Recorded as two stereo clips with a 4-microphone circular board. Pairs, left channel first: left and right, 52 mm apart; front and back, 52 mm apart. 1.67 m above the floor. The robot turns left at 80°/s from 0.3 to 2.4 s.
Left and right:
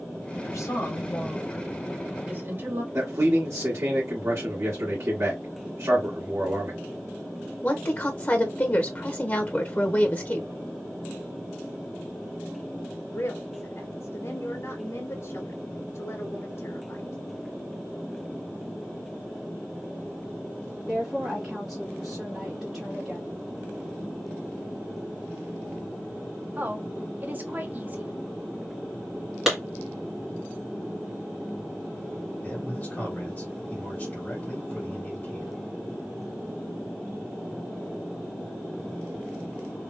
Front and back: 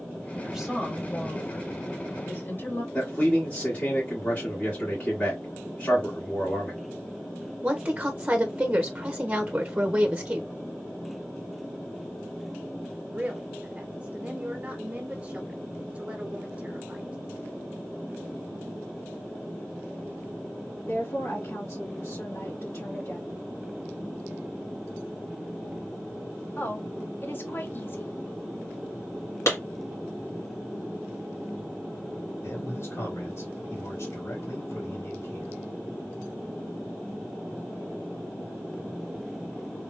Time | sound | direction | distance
0.4 | a woman speaking | 115° left | 2 m
2.9 | a man speaking | 50° right | 1.6 m
7.6 | a woman speaking | 120° left | 0.7 m
13.1 | a woman speaking | 115° left | 1.2 m
20.8 | a woman speaking | 10° right | 1.9 m
26.6 | a woman speaking | 40° right | 1.1 m
29.5 | a clap | 10° right | 1.9 m
32.4 | a man speaking | 30° left | 2.5 m